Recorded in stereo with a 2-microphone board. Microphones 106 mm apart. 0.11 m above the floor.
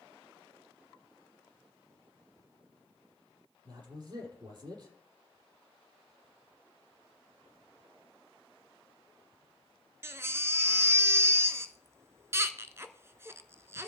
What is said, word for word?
That was it, wasn't it?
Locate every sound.
3.6 s a man speaking: 45° right (ahead or behind), 4 m
10.0 s a baby crying: 25° right (ahead or behind), 0.6 m